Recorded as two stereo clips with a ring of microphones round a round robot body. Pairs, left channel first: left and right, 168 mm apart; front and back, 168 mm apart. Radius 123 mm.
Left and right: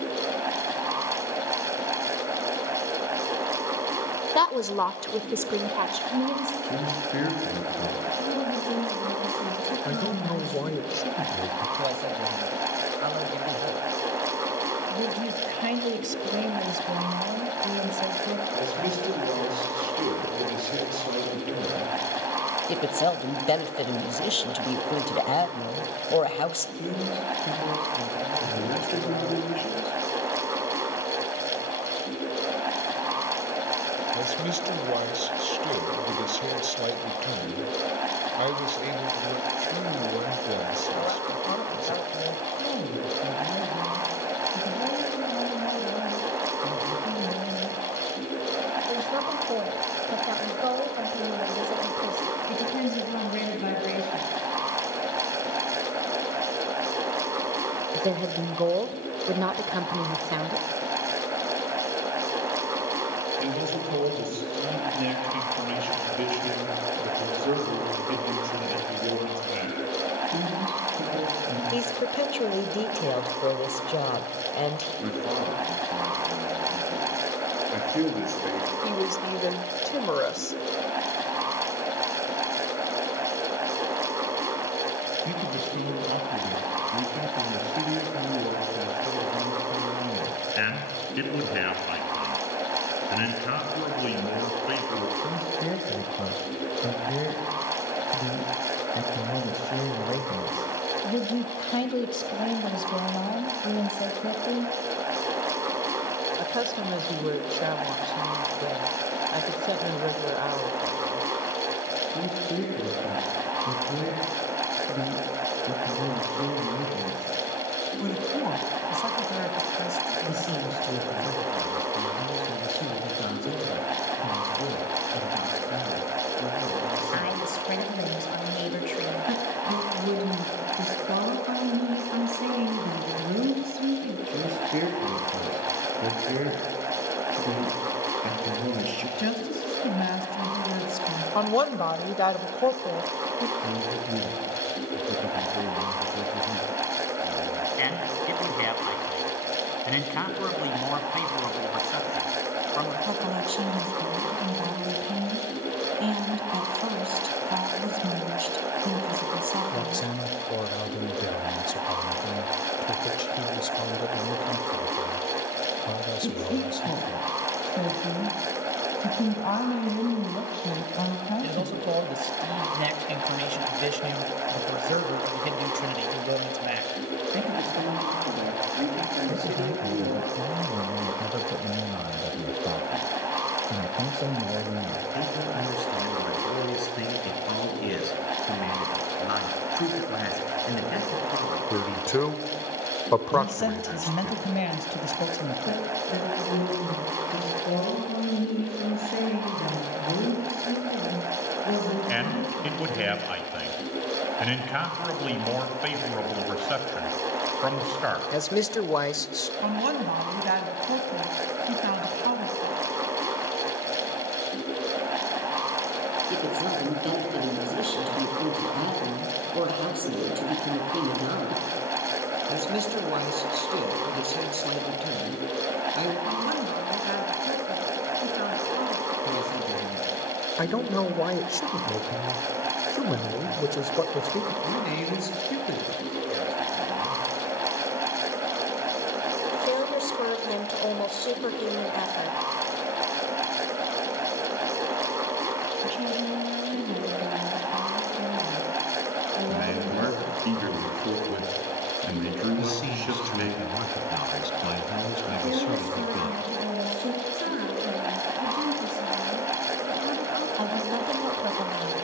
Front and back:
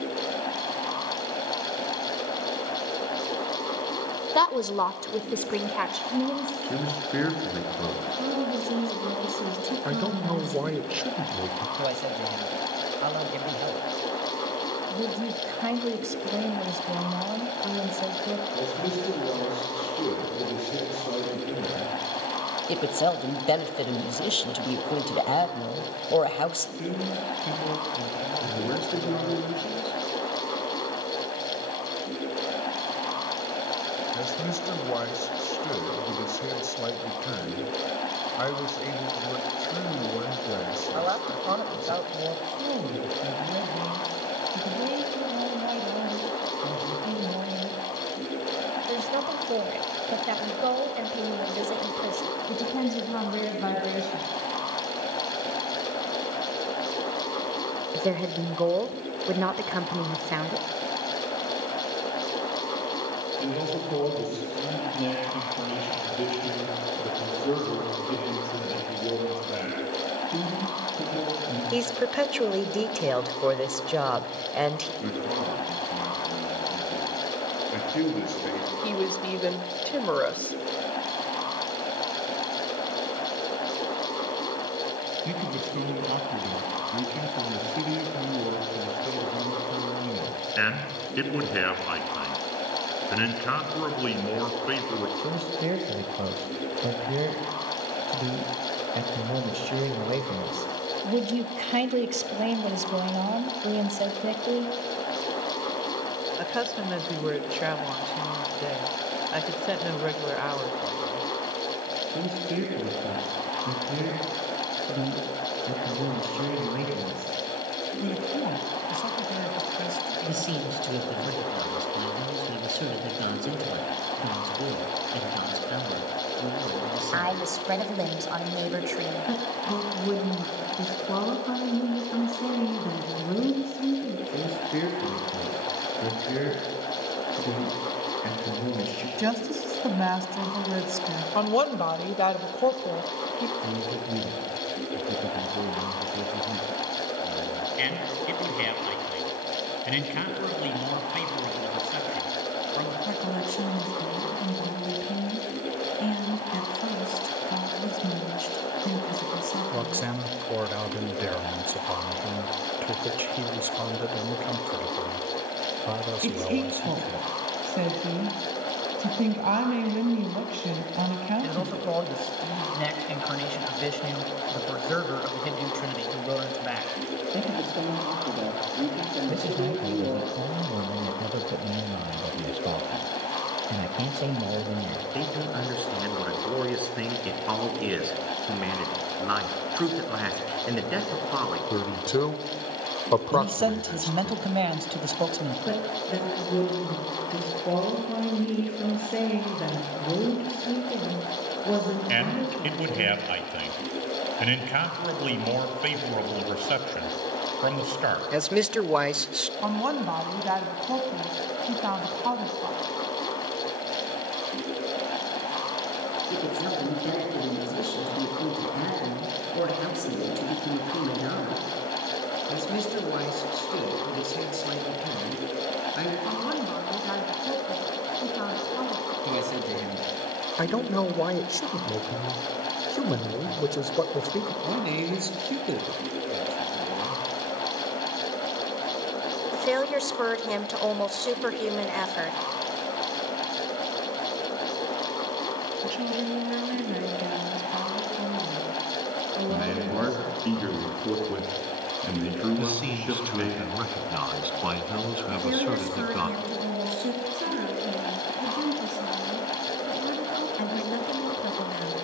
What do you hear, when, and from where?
4.3 s a woman speaking: 45° left, 1.1 m; by 6.5 s 105° right, 1.3 m
6.6 s a man speaking: 75° left, 5.5 m
8.1 s a woman speaking: 135° left, 4.5 m
9.8 s a man speaking: 110° left, 1.0 m
11.8 s a man speaking: 140° right, 1.6 m
14.9 s a woman speaking: 110° right, 1.5 m
18.5 s a man speaking: 65° right, 8.5 m
22.7 s a woman speaking: 45° left, 1.6 m
26.8 s a man speaking: 35° left, 7.5 m
28.4 s a man speaking: 60° left, 5 m
34.1 s a man speaking: 70° right, 1.4 m
40.9 s a woman speaking: 130° left, 2 m
42.5 s a man speaking: 155° left, 2.5 m
48.9 s a woman speaking: 150° right, 1.7 m
52.5 s a woman speaking: 65° left, 3.5 m
57.9 s a woman speaking: 125° right, 0.9 m
63.4 s a man speaking: 65° right, 7.5 m
70.3 s a man speaking: 75° right, 7 m
71.7 s a woman speaking: 95° left, 1.7 m
75.0 s a man speaking: 20° right, 5.5 m
78.8 s a woman speaking: 65° left, 1.1 m
85.2 s a man speaking: 135° right, 3 m
90.6 s a man speaking: 80° left, 3.5 m
95.2 s a man speaking: 155° left, 1.7 m
101.0 s a woman speaking: 150° left, 2.0 m
106.4 s a woman speaking: 105° right, 1.1 m
112.1 s a man speaking: 160° left, 4 m
118.0 s a man speaking: 20° left, 2 m
120.3 s a man speaking: 150° left, 4.5 m
127.0 s a woman speaking: 115° left, 2.5 m
129.3 s a woman speaking: 75° right, 3 m
134.3 s a man speaking: 50° right, 6.5 m
139.2 s a woman speaking: 110° left, 2.5 m
141.3 s a woman speaking: 40° left, 1.2 m
143.6 s a man speaking: 145° right, 4.5 m
147.8 s a man speaking: 20° left, 3 m
153.1 s a woman speaking: 40° right, 3 m
159.7 s a man speaking: 115° left, 1.2 m
166.2 s a woman speaking: 155° left, 2 m
171.4 s a man speaking: 85° right, 1.7 m
177.3 s a man speaking: 115° right, 6 m
179.3 s a man speaking: 155° right, 1.3 m
185.1 s a man speaking: 100° left, 4 m
191.7 s a man speaking: 30° left, 1.2 m
193.3 s a man speaking: 130° left, 1.7 m
195.7 s a woman speaking: 80° left, 8 m
202.1 s a man speaking: 175° right, 2.5 m
208.3 s a man speaking: 105° left, 0.9 m
209.6 s a woman speaking: 105° right, 2.5 m
216.3 s a woman speaking: 35° right, 4.5 m
222.5 s a man speaking: 40° right, 4.5 m
226.2 s a woman speaking: 80° right, 3.5 m
229.2 s a man speaking: 145° left, 3.5 m
230.6 s a man speaking: 45° left, 1.5 m
234.6 s a man speaking: 125° left, 5 m
239.5 s a woman speaking: 90° left, 1.6 m
245.8 s a woman speaking: 145° right, 3 m
249.5 s a man speaking: 95° right, 5 m
252.6 s a man speaking: 100° left, 3 m
255.3 s a woman speaking: 150° right, 6 m
257.3 s a woman speaking: 130° right, 4 m
260.6 s a woman speaking: 40° right, 2 m